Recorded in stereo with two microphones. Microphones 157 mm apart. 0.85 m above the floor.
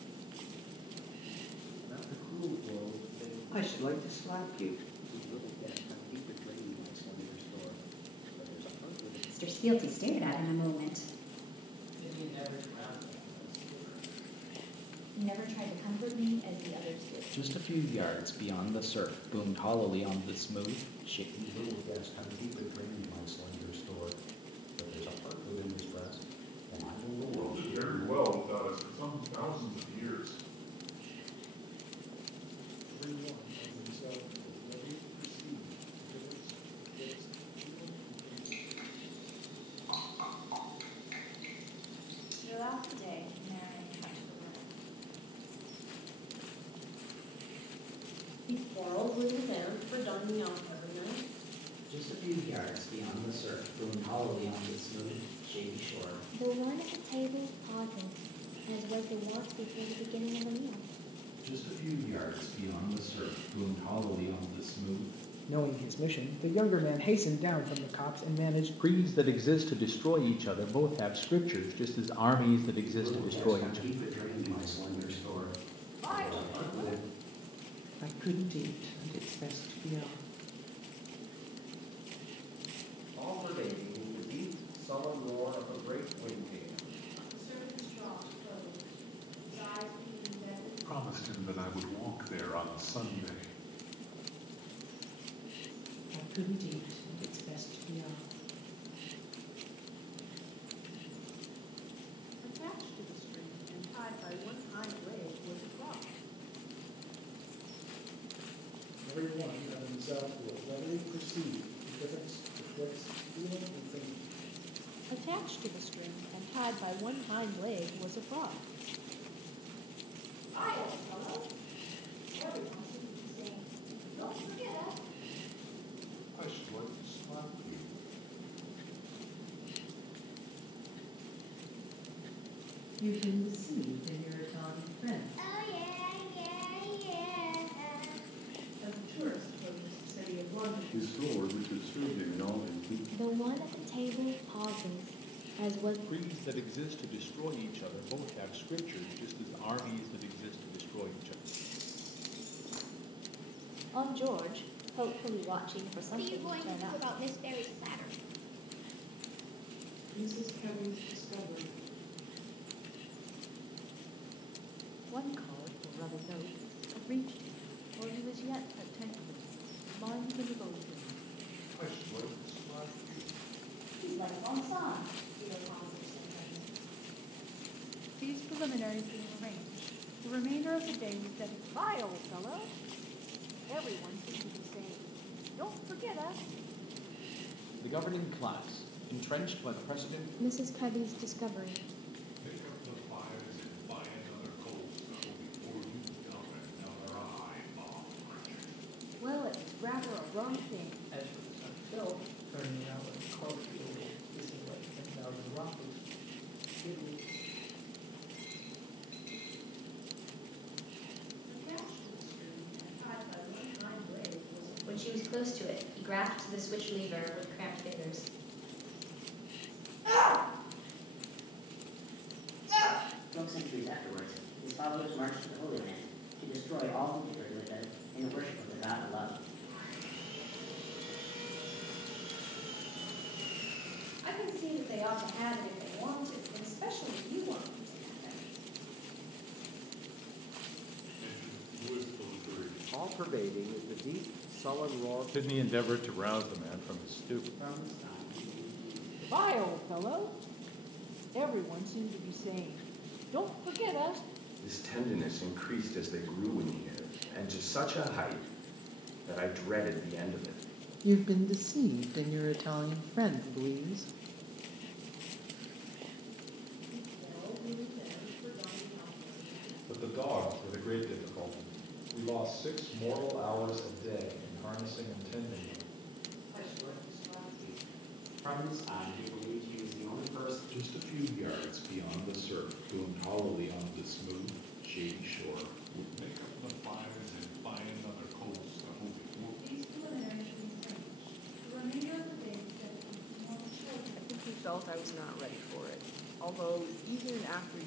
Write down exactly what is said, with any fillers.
I should like to slap you. Mister Skeelty stared at him a moment. You never tried to comfort me as the others did. Just a few yards beyond the surf boomed hollowly on the smooth, shaky little guest how deep a dream my slender store. But there's a heart within this breast, and I will know. Well, did very well without us for some thousands of years. Throughout the day, Marion touched the room. He quarreled with his aunt for dining out every night. Just a few yards beyond the surf boomed hollowly on the smooth, shady shore. The one at the table pausing, as was the wont before the beginning of a meal. Just a few yards beyond the surf boomed hollowly on the smooth. Knowing his mission, the younger man hastened down from the copse and managed. Creeds that exist to destroy each other both have scriptures, just as armies that exist to destroy each other. I couldn't eat, and it's best to be out. All pervading in the deep, sullen roar of a great wind gale. The servant's jaw closed, his eyes became deadly. Promised him that I would walk there on Sunday. I couldn't eat, and it's best to be out. Attached to the string and tied by one hind leg was a cross. Every one of himself will readily perceive the difference betwixt feeling and thinking. Attached to the string and tied by one hind leg was a frog. Hi, old fellow. Everyone seems to be saying, don't forget us. I should like to slap you. You've been deceived in your Italian friend. Oh, yeah, yeah, yeah. As a tourist from the city of London. His door, which is served in all his people. The one at the table pauses, as was. Creeds that exist to destroy each other both have scriptures, just as armies that exist to destroy each other. On George, hopefully watching for something to turn up. What are you going to do about Miss Barry's platter? Missus Kelly's discovery. One card, or rather note, had reached him, while he was yet at Tankford, mindful of old things. I should like to slap you. He's like a long song, Peter Palmer said. These preliminaries being arranged, the remainder of the day was dedicated. Bye, old fellow. Everyone seems to be saying, don't forget us. The governing class, entrenched by the precedent. Missus Cuddy's discovery. Pick up the fires and buy another cold stove before you dump another eyeball, Richard. Well, it was rather a wrong thing. As for the son Phil, turning around with the cornfield and kissing like ten thousand rockets. It was. When she was close to it, he grasped the switch lever with cramped fingers. Twelve centuries afterwards, his followers marched to the Holy Land to destroy all who differed with them in the worship of the God of love. I can see that they ought to have it if they want to, and especially if you want them to have it. All pervading is the deep, sullen roar. Sidney endeavored to rouse the man from his stupor. Goodbye, old fellow. Everyone seemed to be saying, don't forget us. This tenderness increased as they grew in years, and to such a height that I dreaded the end of it. You've been deceived in your Italian friend, Louise. But the dogs were the great difficulty. We lost six mortal hours a day in harnessing and tending them. I should like to slap you. From this time, he believed he was the only person. Just a few yards beyond the surf boomed hollowly on the smooth, shady shore. We'll make up the fires and buy another cold stove. These preliminaries being arranged, the remainder of the day was dedicated to more children. I think he felt I was not ready for it. Although, even after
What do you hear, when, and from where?
1.8 s a man speaking: 15° right (ahead or behind), 1.0 m; by 3.4 s 10° right (ahead or behind), 2 m
3.5 s a man speaking: 45° left (ahead or behind), 0.9 m
5.1 s a man speaking: 55° left (ahead or behind), 1.2 m
9.3 s a woman speaking: 70° left (ahead or behind), 1.0 m
12.0 s a man speaking: 45° right (ahead or behind), 5 m
15.2 s a woman speaking: 50° right (ahead or behind), 1.7 m
17.3 s a man speaking: 40° left (ahead or behind), 0.8 m
21.3 s a man speaking: 40° left (ahead or behind), 1.6 m
27.2 s a man speaking: 70° right (ahead or behind), 3.5 m
32.9 s a man speaking: 60° left (ahead or behind), 1.5 m
38.5 s dripping: 65° right (ahead or behind), 2 m
42.5 s a woman speaking: 45° left (ahead or behind), 1.9 m
48.5 s a woman speaking: 40° left (ahead or behind), 1.5 m
51.9 s a man speaking: 40° right (ahead or behind), 2.5 m
56.3 s a woman speaking: 55° right (ahead or behind), 0.9 m
61.4 s a man speaking: 80° right, 4 m
65.5 s a man speaking: 40° left (ahead or behind), 0.5 m
68.8 s a man speaking: 30° left (ahead or behind), 0.5 m
72.8 s a man speaking: 35° right (ahead or behind), 5 m
75.9 s a woman speaking: 5° left (ahead or behind), 1.9 m
78.0 s a woman speaking: 10° left (ahead or behind), 0.7 m
83.2 s a man speaking: 55° right (ahead or behind), 4.5 m
87.3 s a woman speaking: 30° right (ahead or behind), 4.5 m
90.8 s a man speaking: 15° left (ahead or behind), 1.8 m
96.1 s a woman speaking: 40° left (ahead or behind), 2.5 m
102.4 s a woman speaking: 15° left (ahead or behind), 1.2 m
109.1 s a man speaking: 30° right (ahead or behind), 2 m
115.1 s a woman speaking: 40° right (ahead or behind), 0.5 m
120.4 s a woman speaking: 75° right (ahead or behind), 3.5 m
126.3 s a man speaking: 45° left (ahead or behind), 1.3 m
133.0 s a woman speaking: 20° right (ahead or behind), 3.5 m
135.4 s singing: 55° left (ahead or behind), 1.5 m
138.8 s a woman speaking: 75° right (ahead or behind), 3.5 m
140.9 s a man speaking: 35° left (ahead or behind), 1.3 m
143.1 s a woman speaking: 40° right (ahead or behind), 0.7 m
146.1 s a man speaking: 50° left (ahead or behind), 0.8 m
151.4 s keys jangling: 30° right (ahead or behind), 4.5 m
153.9 s a woman speaking: 40° right (ahead or behind), 0.9 m
156.1 s a woman speaking: 55° right (ahead or behind), 0.8 m
160.1 s a woman speaking: 70° right (ahead or behind), 3 m
165.1 s a woman speaking: centre (ahead or behind), 1.0 m
171.7 s a man speaking: 20° left (ahead or behind), 3 m
174.0 s a woman speaking: 50° right (ahead or behind), 4.5 m
178.2 s a woman speaking: 10° left (ahead or behind), 0.8 m
181.7 s a woman speaking: 15° right (ahead or behind), 0.6 m
187.8 s a man speaking: 35° left (ahead or behind), 0.8 m
190.4 s a woman speaking: 25° right (ahead or behind), 0.6 m
192.4 s a man speaking: 70° right (ahead or behind), 3.5 m
199.2 s a woman speaking: 25° right (ahead or behind), 1.0 m
201.1 s a man speaking: 15° left (ahead or behind), 3 m
207.2 s a dropped coin: 10° left (ahead or behind), 2.5 m
211.5 s a woman speaking: 80° right, 2.5 m
214.9 s a woman speaking: centre (ahead or behind), 3.5 m
220.1 s a shout: 50° right (ahead or behind), 3 m
223.3 s a man speaking: 20° left (ahead or behind), 2.5 m
229.6 s sawing: 40° right (ahead or behind), 4 m
234.2 s a woman speaking: 45° right (ahead or behind), 2.5 m
241.2 s a man speaking: 35° right (ahead or behind), 2.5 m
242.9 s a man speaking: 20° right (ahead or behind), 0.7 m
245.3 s a man speaking: 10° left (ahead or behind), 0.7 m
247.6 s a man speaking: 55° right (ahead or behind), 2 m
249.2 s a woman speaking: 40° right (ahead or behind), 0.7 m
254.6 s a man speaking: 5° right (ahead or behind), 2 m
261.0 s a woman speaking: 25° right (ahead or behind), 0.5 m
266.9 s a woman speaking: 55° right (ahead or behind), 1.8 m
269.9 s a man speaking: 5° left (ahead or behind), 2.5 m
276.5 s a man speaking: 45° right (ahead or behind), 2.5 m
278.4 s a man speaking: 35° right (ahead or behind), 5 m
280.7 s a man speaking: 75° right (ahead or behind), 1.7 m
286.1 s a man speaking: 45° right (ahead or behind), 1.5 m
289.6 s a woman speaking: 50° right (ahead or behind), 4 m
294.2 s a woman speaking: 20° left (ahead or behind), 0.6 m